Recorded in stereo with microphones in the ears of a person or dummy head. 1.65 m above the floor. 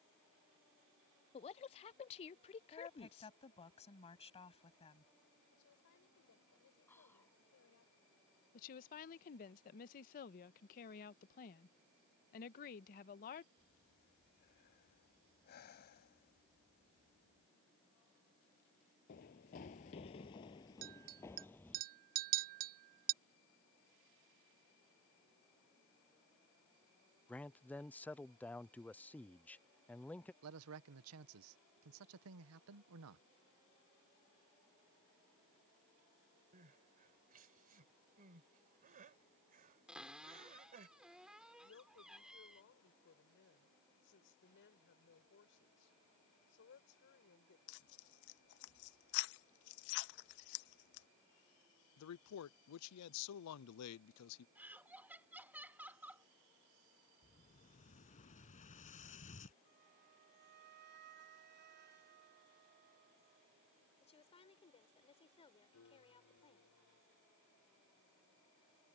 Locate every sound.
1.3 s a woman speaking: 30° left (ahead or behind)
2.7 s a woman speaking: 30° left (ahead or behind)
5.5 s a woman speaking: 75° left (ahead or behind)
6.9 s whispering: 10° left (ahead or behind)
8.5 s a woman speaking: 45° left (ahead or behind)
13.6 s breathing: 45° left (ahead or behind)
19.1 s running footsteps: 35° left (ahead or behind); by 21.8 s 10° left (ahead or behind)
20.8 s a clink: 40° right (ahead or behind)
27.3 s a man speaking: 10° left (ahead or behind)
30.4 s a man speaking: 70° right (ahead or behind)
36.5 s crying: 40° right (ahead or behind)
39.9 s a cupboard door: 5° right (ahead or behind)
41.6 s a woman speaking: 55° left (ahead or behind)
47.7 s tearing paper: 55° left (ahead or behind)
52.0 s a man speaking: 80° left
54.5 s laughter: 5° right (ahead or behind)
57.2 s an explosion: 35° left (ahead or behind)
59.6 s a flute: 50° right (ahead or behind)
64.0 s a woman speaking: 30° left (ahead or behind)
65.7 s a piano: 90° left